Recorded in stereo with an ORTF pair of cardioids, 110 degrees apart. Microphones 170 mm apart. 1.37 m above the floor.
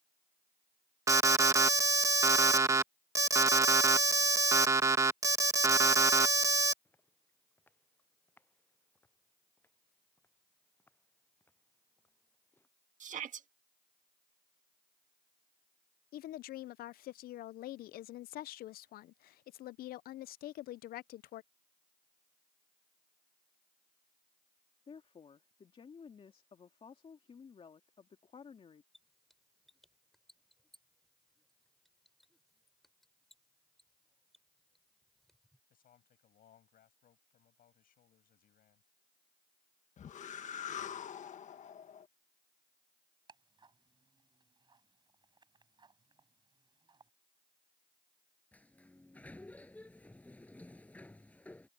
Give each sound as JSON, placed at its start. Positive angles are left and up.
{"t": 1.1, "sound": "an alarm", "azimuth_deg": -20}
{"t": 6.8, "sound": "footsteps", "azimuth_deg": 10}
{"t": 13.0, "sound": "a shout", "azimuth_deg": -50}
{"t": 16.1, "sound": "a woman speaking", "azimuth_deg": 65}
{"t": 24.9, "sound": "a woman speaking", "azimuth_deg": 35}
{"t": 28.9, "sound": "a squeak", "azimuth_deg": 0}
{"t": 35.7, "sound": "a man speaking", "azimuth_deg": 60}
{"t": 40.0, "sound": "a whoosh", "azimuth_deg": 45}
{"t": 43.3, "sound": "ticking", "azimuth_deg": -25}
{"t": 48.5, "sound": "a sliding door", "azimuth_deg": 10}